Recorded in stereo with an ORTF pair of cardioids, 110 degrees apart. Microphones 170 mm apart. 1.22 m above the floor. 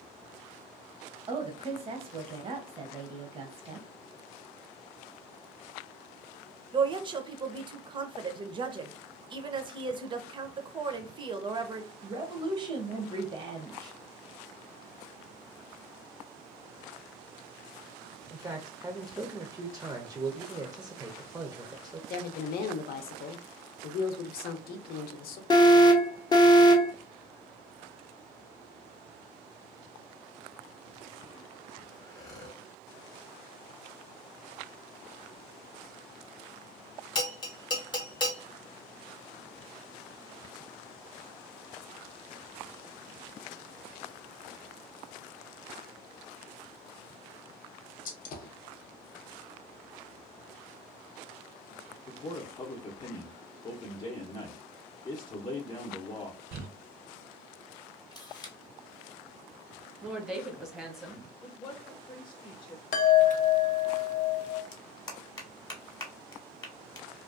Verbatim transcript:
Oh, the princess will get up, said Lady Augusta. Nor yet shall people be too confident in judging, even as he is who doth count the corn in field, or ever revolution and revenge. In fact, having spoken a few times, you will even anticipate the plunge of it. So if there had been a man on the bicycle, the wheels would have sunk deeply into the soil. The court of public opinion, both in day and night, is to lay down the law. Lord David was handsome. With what a free speech.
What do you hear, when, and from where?
1.3 s a woman speaking: 35° right, 0.7 m
6.7 s a woman speaking: 30° right, 0.6 m
12.0 s a woman speaking: 25° right, 0.6 m
18.3 s a man speaking: 15° right, 0.5 m
22.1 s a woman speaking: 65° left, 0.6 m
25.5 s an alarm: 25° left, 0.6 m
32.1 s breathing: 20° left, 0.9 m
37.1 s a bell: 25° left, 0.7 m
48.0 s a gunshot: 55° left, 0.6 m
52.1 s a man speaking: 35° left, 0.6 m
56.5 s crumpling: 70° right, 0.7 m
58.1 s a camera shutter: 25° left, 0.7 m
60.0 s a woman speaking: straight ahead, 0.7 m
61.4 s a woman speaking: 30° left, 0.8 m
62.9 s a chime: 50° left, 0.5 m
64.7 s a clap: 20° left, 1.0 m